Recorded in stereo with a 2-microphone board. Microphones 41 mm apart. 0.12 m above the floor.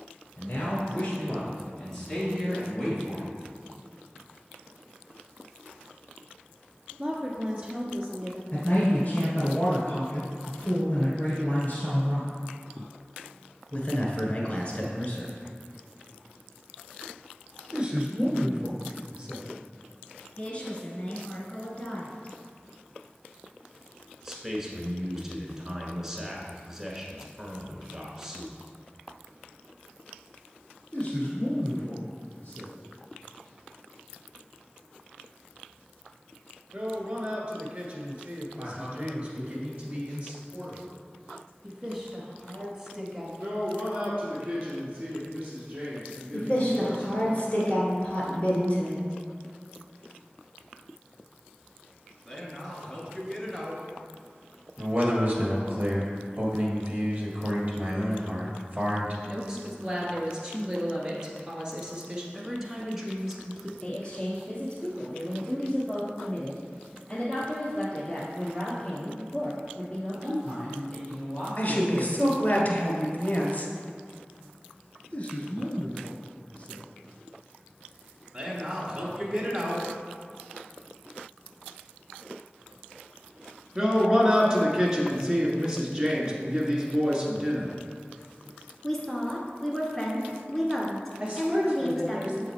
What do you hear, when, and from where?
0.4 s a man speaking: 35° left (ahead or behind), 2 m; by 3.3 s 10° right (ahead or behind), 2.5 m
7.0 s a woman speaking: 25° right (ahead or behind), 1.6 m
8.5 s a man speaking: 40° left (ahead or behind), 2 m
13.7 s a man speaking: 30° left (ahead or behind), 1.3 m
17.7 s a man speaking: 40° right (ahead or behind), 1.5 m
20.4 s a woman speaking: 30° left (ahead or behind), 1.4 m
24.2 s a man speaking: 15° right (ahead or behind), 1.1 m
30.9 s a man speaking: 25° left (ahead or behind), 2.5 m
36.7 s a man speaking: 40° right (ahead or behind), 1.4 m
38.5 s a man speaking: 35° right (ahead or behind), 2 m
41.6 s a woman speaking: 15° right (ahead or behind), 1.3 m
43.4 s a man speaking: 30° right (ahead or behind), 1.9 m
46.3 s a woman speaking: 30° left (ahead or behind), 1.8 m
52.2 s a man speaking: 10° left (ahead or behind), 1.3 m
54.8 s a man speaking: 40° right (ahead or behind), 1.8 m
59.2 s a woman speaking: 20° right (ahead or behind), 1.5 m
62.3 s a woman speaking: 10° right (ahead or behind), 1.2 m
63.8 s a woman speaking: 30° left (ahead or behind), 2 m
70.2 s a man speaking: 15° left (ahead or behind), 2.5 m
71.6 s a woman speaking: 40° left (ahead or behind), 1.4 m
75.1 s a man speaking: 30° left (ahead or behind), 1.3 m
78.3 s a man speaking: 20° right (ahead or behind), 1.3 m
83.8 s a man speaking: 20° right (ahead or behind), 1.3 m
88.8 s a woman speaking: 5° left (ahead or behind), 1.2 m
91.2 s a woman speaking: 30° right (ahead or behind), 2 m